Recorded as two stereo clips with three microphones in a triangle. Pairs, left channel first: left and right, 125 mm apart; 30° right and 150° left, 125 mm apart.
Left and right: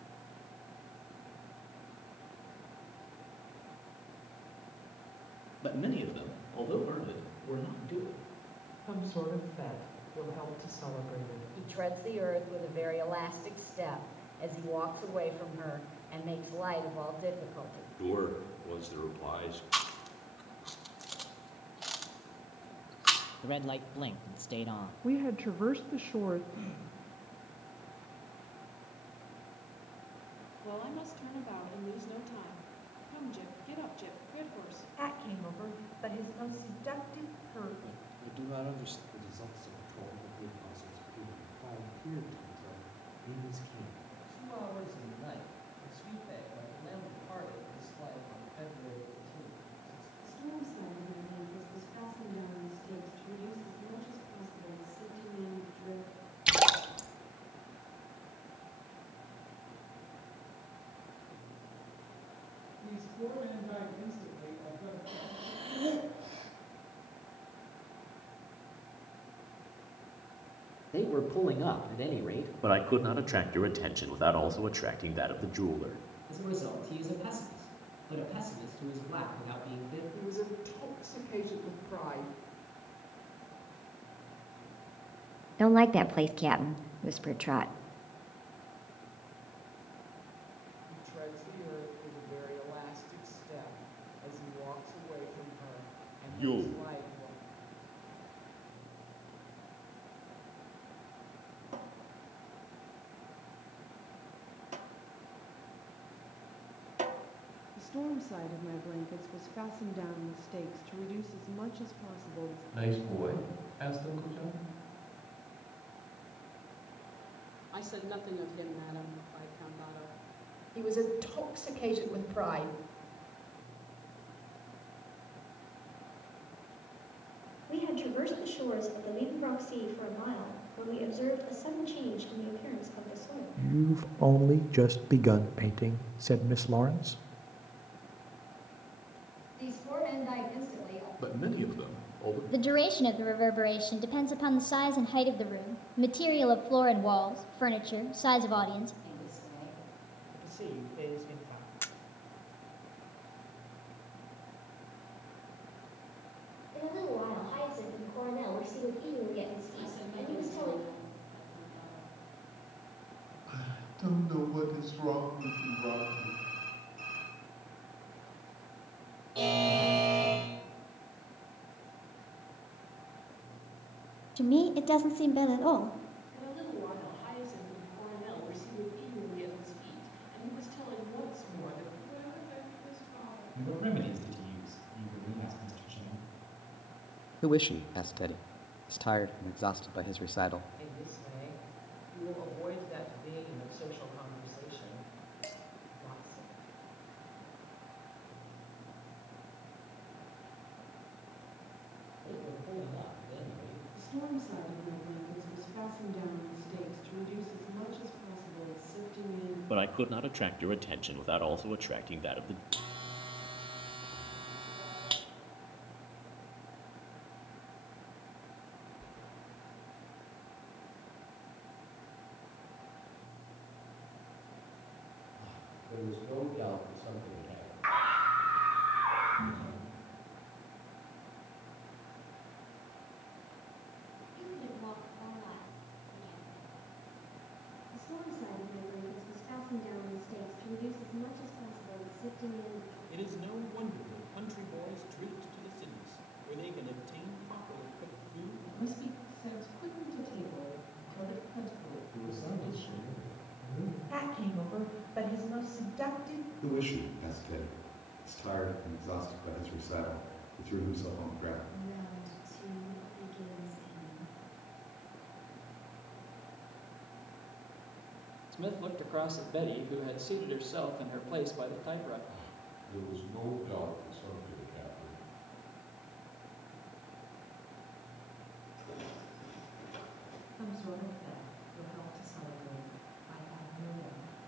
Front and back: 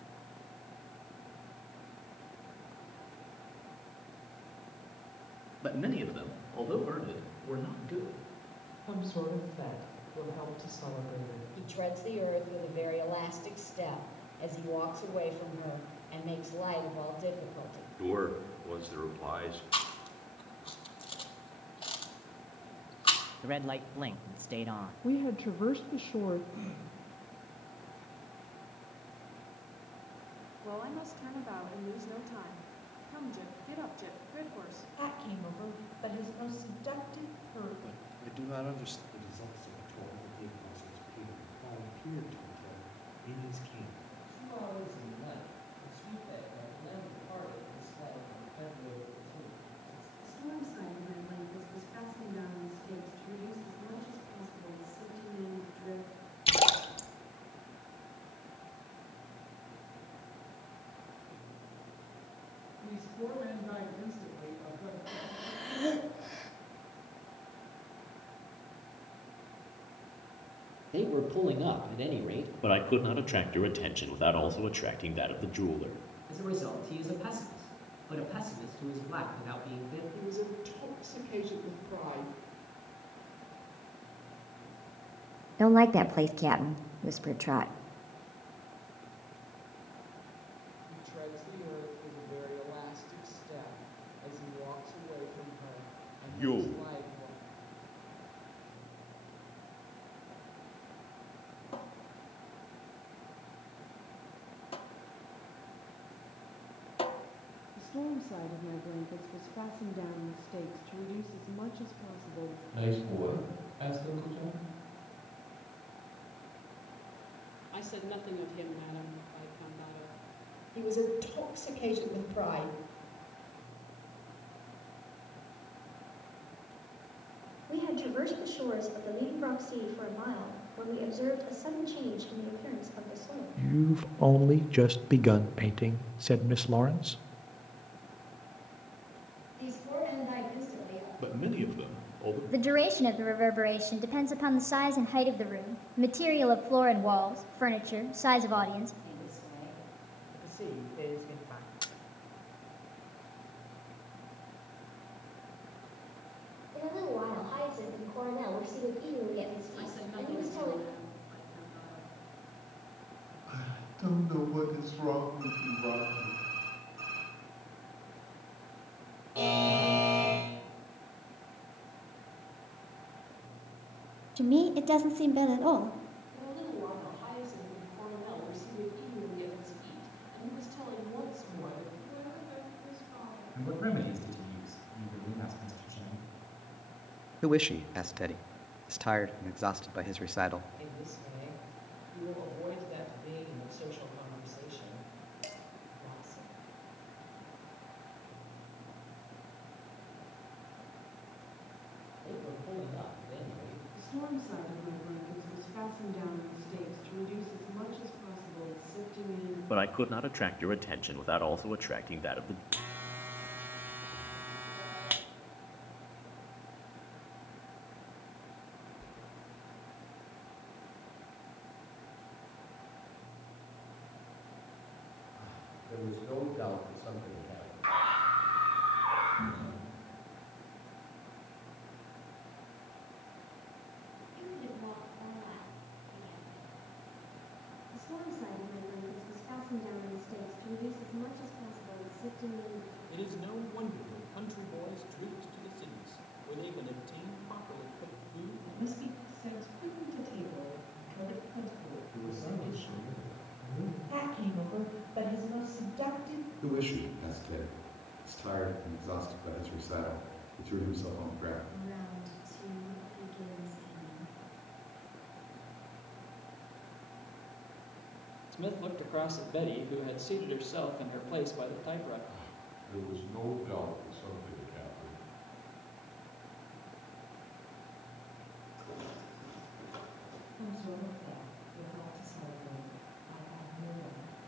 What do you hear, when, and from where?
5.6 s a man speaking: 75° left, 1.8 m; by 8.2 s 65° left, 4 m
8.9 s a woman speaking: 20° left, 3.5 m
11.6 s a woman speaking: 15° right, 3 m
18.0 s a man speaking: 70° left, 2 m
19.7 s chewing: straight ahead, 1.6 m
23.4 s a man speaking: 80° left, 0.6 m
25.0 s a woman speaking: 20° right, 0.6 m
26.5 s throat clearing: 145° right, 9 m
30.6 s a woman speaking: 90° left, 2 m
35.0 s a woman speaking: 15° left, 3 m
37.8 s a man speaking: 120° right, 1.4 m
39.1 s a man speaking: 30° right, 2 m
44.1 s a man speaking: 10° left, 4 m
50.2 s a woman speaking: 120° right, 9.5 m
56.5 s a splash: 10° right, 1.1 m
62.8 s a woman speaking: 125° right, 8 m
65.1 s breathing: 120° right, 2 m
70.9 s a man speaking: 160° left, 1.5 m
72.6 s a man speaking: 30° right, 1.2 m
76.3 s a man speaking: 130° right, 6.5 m
80.1 s a woman speaking: 160° left, 3 m
85.6 s a woman speaking: 165° right, 0.8 m
90.9 s a woman speaking: 155° right, 3.5 m
96.3 s a man speaking: 90° right, 1.2 m
101.7 s a cupboard door: 75° right, 0.8 m
107.8 s a woman speaking: straight ahead, 1.1 m
112.7 s a man speaking: 170° right, 4.5 m
117.7 s a woman speaking: 35° right, 2 m
120.8 s a woman speaking: 10° right, 3 m
127.7 s a woman speaking: 95° left, 3.5 m
133.6 s a man speaking: 130° right, 0.5 m
139.6 s a woman speaking: 170° left, 7 m
141.2 s a man speaking: 140° left, 1.6 m
142.5 s a woman speaking: 95° left, 1.0 m
149.0 s a woman speaking: 40° left, 6.5 m
150.3 s a man speaking: 100° right, 2.5 m
151.8 s a camera shutter: 20° left, 0.5 m
156.7 s a woman speaking: 100° left, 3 m
159.8 s a woman speaking: 125° right, 9 m
163.5 s a man speaking: 145° right, 4.5 m
165.4 s typing on a keyboard: 90° left, 6.5 m
169.3 s a buzzer: 135° right, 9.5 m
174.4 s a woman speaking: 125° left, 1.1 m
176.3 s a woman speaking: 90° left, 7.5 m
181.9 s a woman speaking: 100° left, 8 m
183.6 s a man speaking: 95° right, 5.5 m
187.4 s a man speaking: 70° left, 0.5 m
190.8 s a woman speaking: 165° left, 4 m
195.4 s dishes clattering: 165° left, 2.5 m
202.2 s a man speaking: 120° right, 3 m
203.9 s a woman speaking: 130° right, 6.5 m
209.7 s a man speaking: 100° right, 0.7 m
212.7 s a buzzer: 135° right, 0.6 m
219.0 s a whoosh: 170° right, 2 m
225.4 s a man speaking: 100° right, 5.5 m
227.8 s a scream: 165° right, 7 m
234.3 s a woman speaking: 135° left, 5.5 m
237.9 s a woman speaking: 85° left, 5 m
243.1 s a man speaking: 75° right, 3 m
248.6 s a woman speaking: 140° left, 5 m
252.1 s a man speaking: 35° left, 4.5 m
254.1 s a woman speaking: 175° right, 3 m
256.6 s a man speaking: 115° left, 6.5 m
261.7 s a woman speaking: 120° right, 9.5 m
268.5 s a man speaking: 55° right, 2.5 m
272.3 s a man speaking: 130° right, 5.5 m
278.8 s a rattle: 85° left, 7 m
280.6 s a woman speaking: 175° right, 7.5 m